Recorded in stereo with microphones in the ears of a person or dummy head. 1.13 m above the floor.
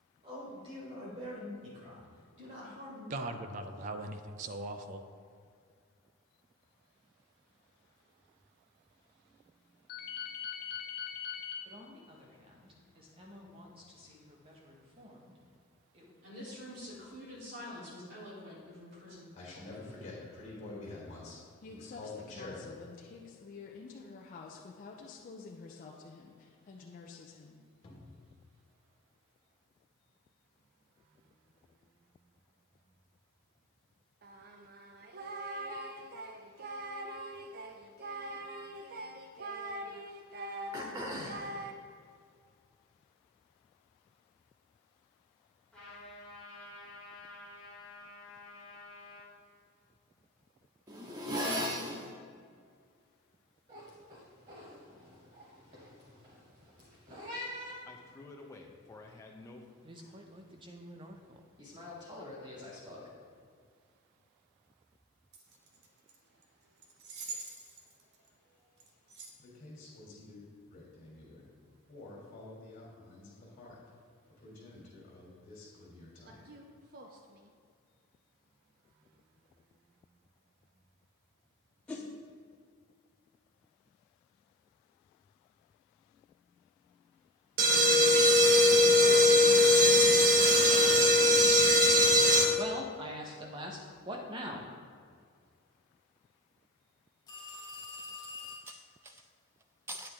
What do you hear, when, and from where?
0.2 s a man speaking: 25° right (ahead or behind), 3 m; by 3.0 s 45° right (ahead or behind), 4 m
3.1 s a man speaking: 45° right (ahead or behind), 0.6 m
9.9 s a ringtone: 50° left (ahead or behind), 0.8 m
11.7 s a woman speaking: 30° right (ahead or behind), 1.5 m
16.2 s a woman speaking: 75° right (ahead or behind), 3.5 m
19.4 s a man speaking: 40° left (ahead or behind), 3.5 m
21.6 s a woman speaking: 45° left (ahead or behind), 0.7 m
27.8 s a cupboard door: 30° left (ahead or behind), 1.5 m
34.2 s singing: 50° right (ahead or behind), 0.6 m
40.7 s throat clearing: 25° right (ahead or behind), 1.0 m
45.7 s a trumpet: 5° left (ahead or behind), 3.5 m
50.9 s a zipper: 20° right (ahead or behind), 0.8 m
53.7 s a cat meowing: 20° right (ahead or behind), 1.0 m
57.9 s a man speaking: 20° left (ahead or behind), 0.9 m
59.8 s a man speaking: 30° right (ahead or behind), 0.7 m
61.6 s a man speaking: 25° right (ahead or behind), 2 m
65.3 s keys jangling: 65° right (ahead or behind), 1.0 m
69.4 s a man speaking: 45° left (ahead or behind), 3 m
76.2 s a woman speaking: 50° right (ahead or behind), 0.6 m
81.9 s a whoosh: 5° left (ahead or behind), 0.9 m
87.6 s an alarm: 50° right (ahead or behind), 1.3 m
92.6 s a man speaking: 25° right (ahead or behind), 1.1 m
97.3 s a phone ringing: 25° left (ahead or behind), 1.1 m
98.7 s cutlery clinking: 20° right (ahead or behind), 0.5 m